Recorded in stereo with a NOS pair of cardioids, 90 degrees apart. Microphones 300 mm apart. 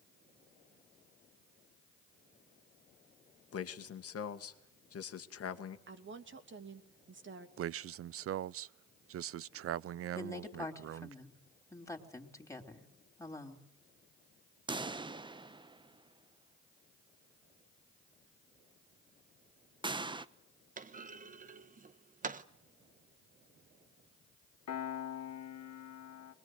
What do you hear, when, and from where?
3.5 s a man speaking: 55° left, 1.9 m
5.9 s a woman speaking: 40° right, 2.5 m
7.6 s a man speaking: 50° right, 0.5 m
10.2 s a woman speaking: 10° left, 3.5 m
14.7 s a pop: 15° right, 0.9 m
20.8 s a clunk: 30° right, 1.0 m
24.7 s a piano: 65° left, 1.6 m